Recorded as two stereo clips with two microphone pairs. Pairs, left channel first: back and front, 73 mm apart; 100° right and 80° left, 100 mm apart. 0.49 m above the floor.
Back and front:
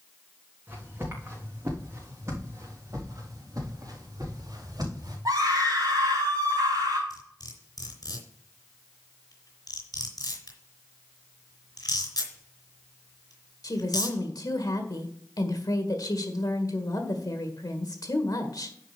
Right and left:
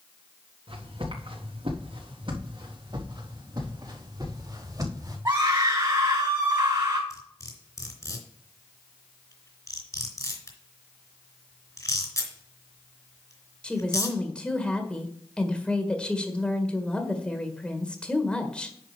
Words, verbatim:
She was only too happy, and afraid that she should learn to love the fairy prince too much.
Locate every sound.
0.7 s footsteps: 60° left, 4 m; by 5.2 s 25° left, 4.5 m
5.2 s a scream: 25° left, 4 m
7.1 s cutlery clinking: 155° right, 3 m
13.6 s a woman speaking: straight behind, 1.6 m